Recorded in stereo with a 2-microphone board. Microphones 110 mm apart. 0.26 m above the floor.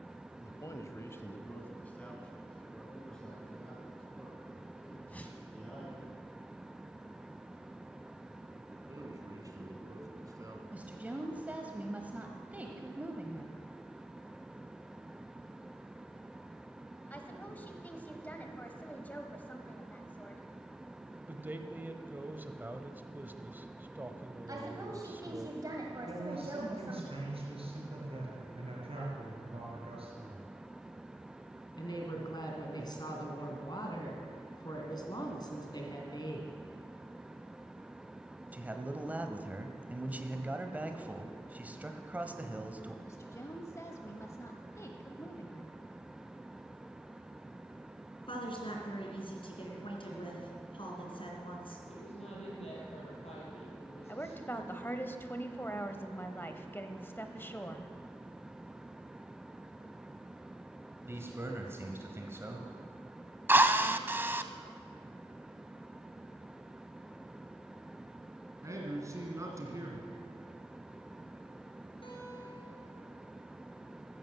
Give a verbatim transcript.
The point is reached and the growth of establishment. Mister Jones says we must not think of moving them. I suppose she thinks you've done it for a silly joke or something of that sort. The Dately it goes about its business, stalking I suppose she thinks you've done it for a silly joke or something. Strange pursuit of them in a tractor around Barstow. And they were glad when they saw the word water, for it was long since they had bathed. She had a little lad with her, and when she had got her bag full, she struck across the hills to... Mister Jones says we must not think of moving them. Father's not very easy to get acquainted with, Paul had said once. I worked about the hardest twenty-four hours of my life getting the stuff ashore. Niece Bernard seems to think so. Andrew seemed not to hear me.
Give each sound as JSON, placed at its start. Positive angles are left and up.
{"t": 0.4, "sound": "a man speaking", "side_deg": 30, "distance_m": 1.0}
{"t": 5.1, "sound": "a whoosh", "side_deg": 15, "distance_m": 1.4}
{"t": 8.7, "sound": "a man speaking", "side_deg": -35, "distance_m": 2.0}
{"t": 10.7, "sound": "a woman speaking", "side_deg": -15, "distance_m": 1.1}
{"t": 17.1, "sound": "a woman speaking", "side_deg": 15, "distance_m": 1.3}
{"t": 21.3, "sound": "a man speaking", "side_deg": -20, "distance_m": 1.0}
{"t": 24.5, "sound": "a woman speaking", "side_deg": -35, "distance_m": 1.6}
{"t": 26.1, "sound": "a man speaking", "side_deg": -60, "distance_m": 4.5}
{"t": 31.8, "sound": "a woman speaking", "side_deg": 40, "distance_m": 3.0}
{"t": 38.5, "sound": "a man speaking", "side_deg": -15, "distance_m": 1.2}
{"t": 43.0, "sound": "a woman speaking", "side_deg": 25, "distance_m": 1.0}
{"t": 48.3, "sound": "a woman speaking", "side_deg": 55, "distance_m": 3.5}
{"t": 51.9, "sound": "a woman speaking", "side_deg": 70, "distance_m": 5.5}
{"t": 54.1, "sound": "a woman speaking", "side_deg": 20, "distance_m": 1.0}
{"t": 61.0, "sound": "a man speaking", "side_deg": -25, "distance_m": 1.5}
{"t": 63.5, "sound": "a drill", "side_deg": -20, "distance_m": 0.7}
{"t": 68.6, "sound": "a man speaking", "side_deg": -30, "distance_m": 2.5}
{"t": 72.0, "sound": "a guitar", "side_deg": 50, "distance_m": 3.5}